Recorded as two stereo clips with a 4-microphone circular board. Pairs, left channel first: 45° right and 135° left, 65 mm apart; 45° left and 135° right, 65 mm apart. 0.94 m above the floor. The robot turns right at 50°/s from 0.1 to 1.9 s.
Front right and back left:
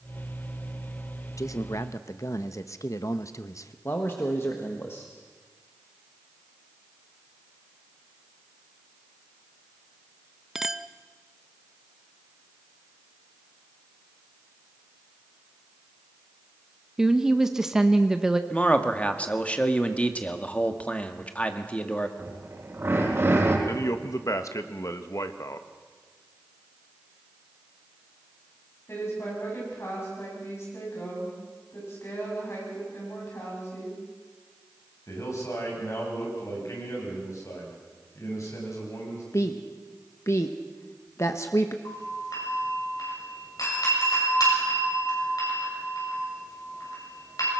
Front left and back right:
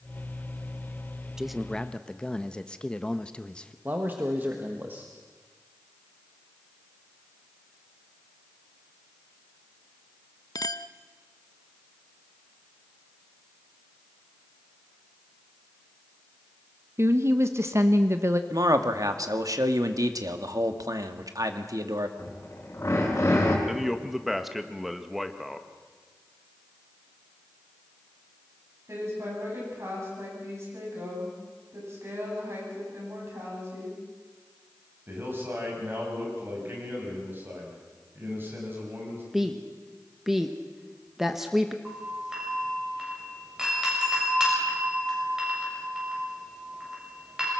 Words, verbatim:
Jason grabbed up the gun as it skidded almost to his feet. Flower stories are endless. Soon he was descending the village. Tomorrow, perhaps, I will show you in detail the whole plan which Ivan Theodorovich... Then he opened the basket and let his wife out. It is by rugged paths like these they go, that scale the heights of immortality. The hillside now looked like any other hillside, innocent as a woman's... Beat, beat, that sweep...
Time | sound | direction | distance
1.4 | a man speaking | 55° right | 0.8 m
3.9 | a man speaking | 85° right | 1.4 m
10.6 | a clink | 50° left | 0.5 m
17.0 | a woman speaking | 150° right | 0.8 m
18.5 | a man speaking | 115° right | 1.4 m
22.2 | a drill | 85° left | 4 m
23.7 | a man speaking | 50° right | 1.2 m
28.9 | a woman speaking | 90° right | 8 m
35.1 | a man speaking | 80° right | 6.5 m
39.3 | a woman speaking | 55° right | 1.1 m
41.9 | a doorbell | 55° right | 7 m